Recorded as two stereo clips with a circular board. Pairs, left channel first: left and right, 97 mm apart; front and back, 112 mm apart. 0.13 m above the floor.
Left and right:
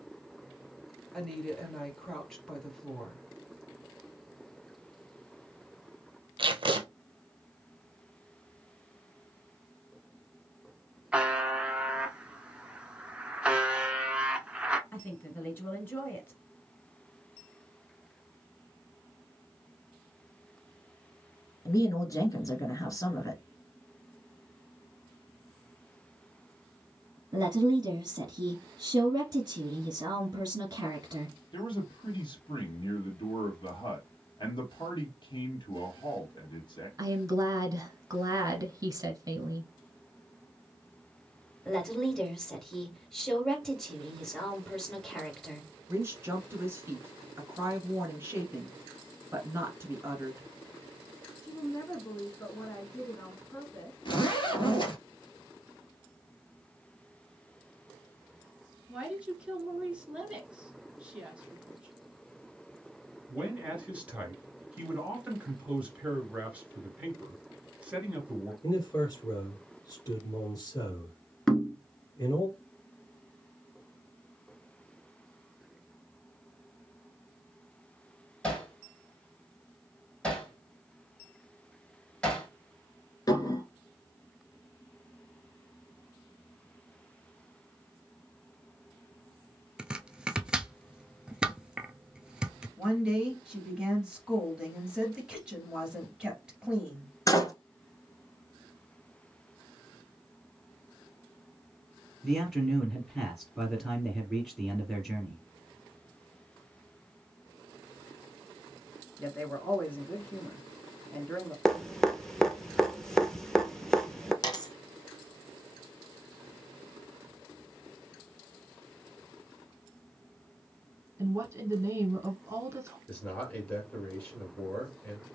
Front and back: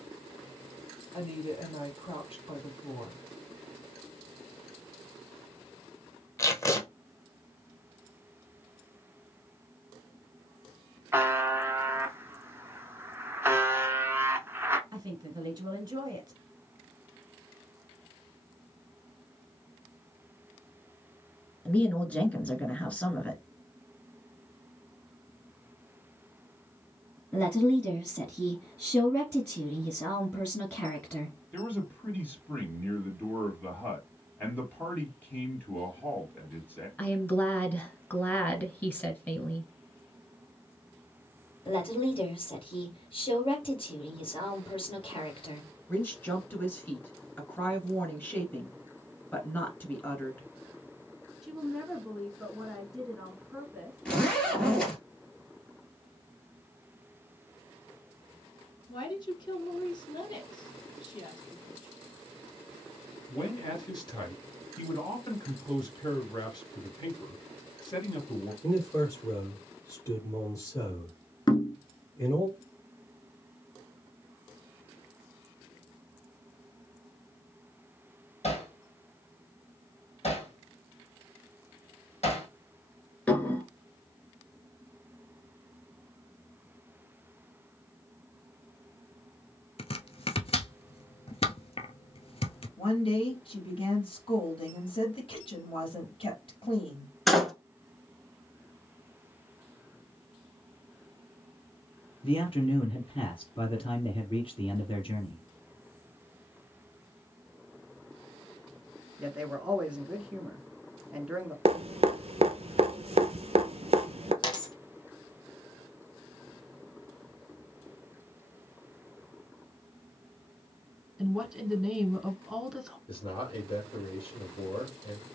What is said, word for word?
Anita and I crouched by the floor. I think the village will enjoy it. Me and old Jenkins are going to have some of it. Let a leader, said he, show rectitude in his own personal character. There was a pretty spring near the door of the hut, and the party came to a halt at its exit. I am glad, glad, he said faintly. Let a leader, said he, show rectitude in his own personal character. Reach jumped to his feet, a cry of warning shaping, but not to be uttered. She will never believe but what I did it on purpose. Why did you kill Maurice Lennox? She asked me. When at his type, he would often compose paragraphs for the paper, setting up the war. In the first row stood Monceau. In all One day she began scolding and said the kitchen wasn't kept clean. The afternoon had passed by the time they had reached the end of their journey. Yet they were always in good humor, and during the... And what in the name of all the... is not a declaration of war and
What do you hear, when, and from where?
1.1 s a woman speaking: 5° left, 2.5 m
6.4 s tape being pulled: 60° right, 0.9 m
11.1 s a buzzer: 150° right, 0.6 m
14.9 s a woman speaking: 145° left, 1.8 m
21.6 s a woman speaking: 70° left, 1.5 m
27.3 s a woman speaking: 65° right, 1.6 m
31.5 s a man speaking: 70° left, 2 m
37.0 s a woman speaking: 65° right, 1.4 m
41.6 s a woman speaking: 5° left, 2.5 m
45.9 s a woman speaking: 55° right, 1.8 m
51.4 s a woman speaking: 95° left, 1.3 m
54.0 s a zipper: 80° left, 1.8 m
58.9 s a woman speaking: 15° right, 1.7 m
63.3 s a man speaking: 20° right, 2.5 m
68.6 s a man speaking: 55° left, 2 m
71.5 s knocking: 10° left, 1.0 m
78.4 s hammering: 10° left, 2 m
83.3 s dishes clattering: 70° left, 1.4 m
89.8 s chopping: 10° right, 0.6 m
92.8 s a woman speaking: 10° right, 2 m
97.3 s a door slam: 90° left, 1.0 m
102.2 s a man speaking: straight ahead, 2.5 m
109.2 s a man speaking: 120° left, 1.1 m
111.7 s dripping: 175° left, 0.6 m
114.4 s a dropped coin: 45° left, 1.0 m
121.2 s a woman speaking: 100° right, 1.2 m
123.1 s a man speaking: 15° left, 2.5 m